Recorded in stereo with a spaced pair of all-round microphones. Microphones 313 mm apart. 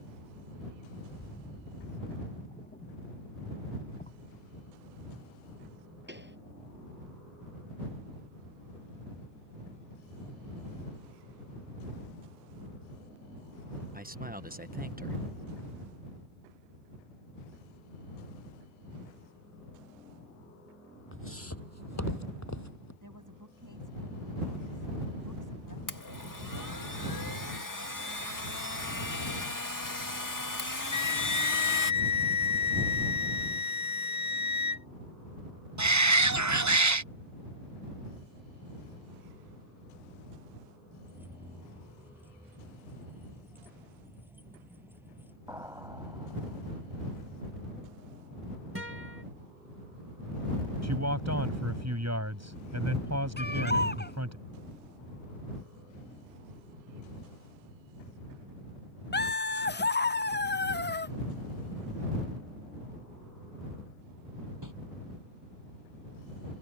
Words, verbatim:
I smiled as I thanked her. She walked on for a few yards, and then paused again and confronted me.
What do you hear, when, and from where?
0.9 s a splash: 25° left (ahead or behind)
6.1 s a pop: 35° right (ahead or behind)
13.9 s a man speaking: 30° right (ahead or behind)
21.1 s footsteps: 40° left (ahead or behind); by 22.9 s 60° left (ahead or behind)
23.0 s a woman speaking: 80° right
25.9 s a blender: 85° left
30.9 s a flute: 20° left (ahead or behind)
35.8 s a shout: 65° right (ahead or behind)
41.0 s keys jangling: 5° right (ahead or behind)
45.5 s an explosion: 10° right (ahead or behind)
48.8 s a guitar: 40° right (ahead or behind)
50.8 s a man speaking: 55° right (ahead or behind)
53.4 s a baby crying: 35° left (ahead or behind)
59.1 s laughter: 35° left (ahead or behind)
64.6 s a whoosh: 80° right